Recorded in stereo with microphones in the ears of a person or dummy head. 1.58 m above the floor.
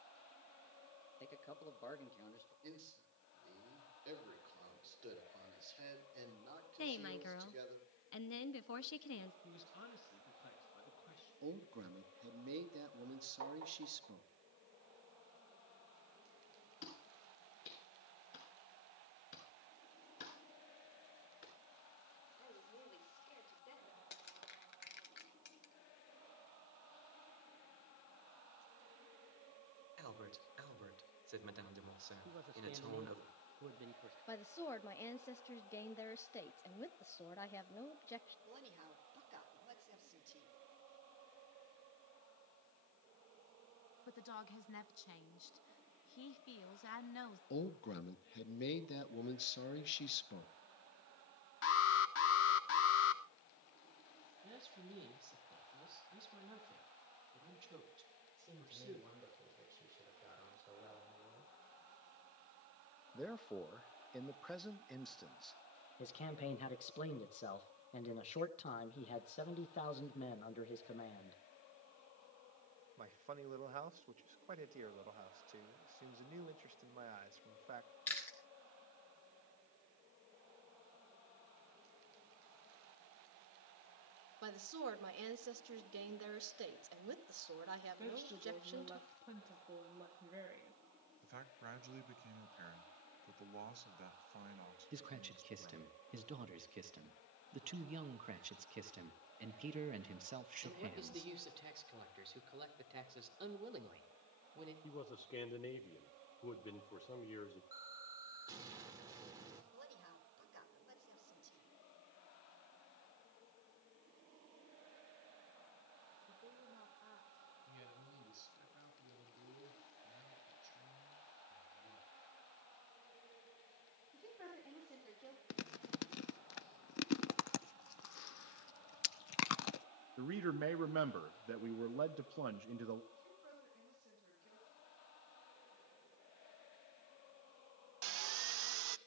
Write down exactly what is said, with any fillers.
Take a couple of bargain counters. Instantly, every clown stood upon his head and knocked his Say, my heels girl. together. And then, before she could answer, he was honestly perplexed by the question. Old Grummet had made that woman sorry she spoke. I was nearly scared to death. Albert, Albert, said Madame de Morcerf, in a tone of... Who had been pushed. By the sword, my ancestors gained their estates, and with the sword, I have no objection. Well, anyhow, buck up and let's have some tea. But the dog has never changed. He feels and knows. Old Grummet had made that woman sorry she spoke. And as for me, said Theophilus, I smell nothing, but I'm choked. Seems to me wonderful that she should have got on so well in the war. Therefore, in the present instance, his campaign had explained itself, and in a short time he had seventy thousand men under his command. My funny little house, which is quite a dear little house too, assumes a new interest in my eyes from the fact... By the sword, my ancestors gained their estates, and with the sword I have no objection to... less plentiful and luxurious. The fact gradually became apparent that the loss of that fine offspring... His Cratchits kissed him, his daughters kissed him, the two young Cratchits kissed him, and Peter and himself shook hands. What is the use of tax collectors who collect the taxes unwillingly, when it... He was a Scandinavian, who had been for some years... Well, anyhow, buck up and let's have some tea. But they were not asked. He had only to step out the other door, mount the train, and walk. Is your brother innocent or guilty? The reader may remember that we were led to plunge into the... Is your brother innocent or guilty?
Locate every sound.
1.2 s a man speaking: 15° left (ahead or behind), 1.8 m
2.6 s a man speaking: 40° right (ahead or behind), 6 m
6.8 s a woman speaking: 70° left (ahead or behind), 1.3 m
9.4 s a man speaking: 65° left (ahead or behind), 2.5 m
11.4 s a man speaking: 80° right, 2 m
13.4 s tapping: 55° right (ahead or behind), 4.5 m
16.8 s a clap: 45° left (ahead or behind), 7 m
22.4 s a woman speaking: 35° left (ahead or behind), 6.5 m
24.1 s crushing: 55° left (ahead or behind), 1.4 m
30.0 s a man speaking: 75° right (ahead or behind), 3.5 m
32.2 s a man speaking: 75° right (ahead or behind), 0.9 m
34.3 s a woman speaking: 15° left (ahead or behind), 0.9 m
38.5 s a woman speaking: 35° right (ahead or behind), 5 m
44.1 s a woman speaking: 65° left (ahead or behind), 1.1 m
47.5 s a man speaking: 65° left (ahead or behind), 1.3 m
51.6 s an alarm: 70° left (ahead or behind), 1.5 m
54.4 s a woman speaking: 25° right (ahead or behind), 5 m
58.4 s a man speaking: 20° right (ahead or behind), 8 m
63.1 s a man speaking: centre (ahead or behind), 0.6 m
66.0 s a man speaking: 40° left (ahead or behind), 1.4 m
73.0 s a man speaking: 45° right (ahead or behind), 1.2 m
78.1 s chewing: 10° left (ahead or behind), 4 m
84.4 s a woman speaking: 80° right, 2.5 m
88.0 s a woman speaking: 15° right (ahead or behind), 2.5 m
91.2 s a man speaking: 60° right (ahead or behind), 2.0 m
94.9 s a man speaking: 40° right (ahead or behind), 1.3 m
100.6 s a man speaking: 30° right (ahead or behind), 4 m
104.8 s a man speaking: 20° left (ahead or behind), 1.4 m
107.7 s an explosion: 20° right (ahead or behind), 2 m
109.7 s a woman speaking: 65° right (ahead or behind), 6 m
116.3 s a woman speaking: 50° right (ahead or behind), 4.5 m
117.7 s a man speaking: 65° right (ahead or behind), 8.5 m
124.1 s a woman speaking: 5° right (ahead or behind), 6 m
125.5 s chewing: 80° left, 0.6 m
130.2 s a man speaking: 75° right (ahead or behind), 0.8 m
133.1 s a woman speaking: 45° right (ahead or behind), 9 m
138.0 s sawing: 75° right (ahead or behind), 0.8 m